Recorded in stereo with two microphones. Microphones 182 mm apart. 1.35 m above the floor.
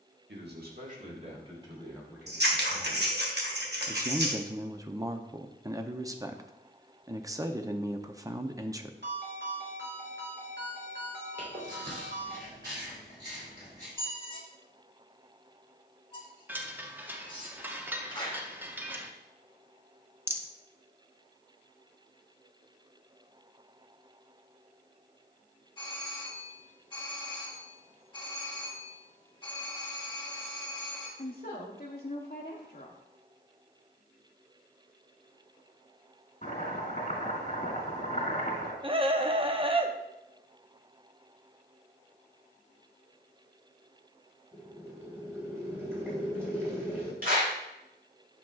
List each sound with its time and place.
0.3 s a man speaking: 75° right (ahead or behind), 1.5 m; by 3.2 s 10° right (ahead or behind), 5 m
2.3 s scissors: 65° right (ahead or behind), 1.2 m
3.9 s a man speaking: 20° right (ahead or behind), 0.5 m
9.0 s a ringtone: 70° right (ahead or behind), 1.7 m
11.4 s chewing: 65° right (ahead or behind), 3 m
14.0 s a squeak: 25° left (ahead or behind), 1.9 m
16.5 s a chime: 10° right (ahead or behind), 0.6 m
18.1 s a clap: 25° left (ahead or behind), 1.3 m
20.3 s a rattle: 15° right (ahead or behind), 0.5 m
25.8 s a doorbell: 30° left (ahead or behind), 1.6 m
31.2 s a woman speaking: 45° left (ahead or behind), 0.7 m
36.4 s chopping: 45° left (ahead or behind), 2 m
38.8 s a scream: 30° right (ahead or behind), 0.6 m
44.5 s boiling: 15° right (ahead or behind), 3.5 m
47.2 s a clap: 55° right (ahead or behind), 2.5 m